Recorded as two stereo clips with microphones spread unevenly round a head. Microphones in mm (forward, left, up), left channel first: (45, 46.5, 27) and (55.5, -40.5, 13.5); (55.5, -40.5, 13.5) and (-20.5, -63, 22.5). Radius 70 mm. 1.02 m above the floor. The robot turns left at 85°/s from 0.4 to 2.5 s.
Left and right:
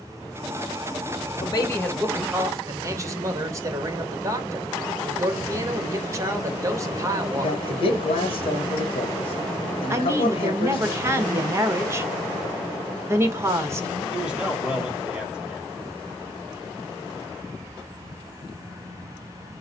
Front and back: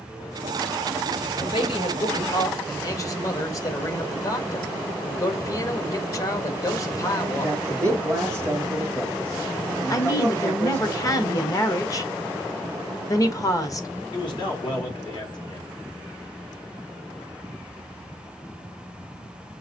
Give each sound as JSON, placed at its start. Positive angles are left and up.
{"t": 1.3, "sound": "a man speaking", "azimuth_deg": 70, "distance_m": 1.2}
{"t": 7.3, "sound": "a man speaking", "azimuth_deg": 90, "distance_m": 1.3}
{"t": 9.9, "sound": "a woman speaking", "azimuth_deg": -25, "distance_m": 1.1}
{"t": 14.1, "sound": "a man speaking", "azimuth_deg": -5, "distance_m": 1.8}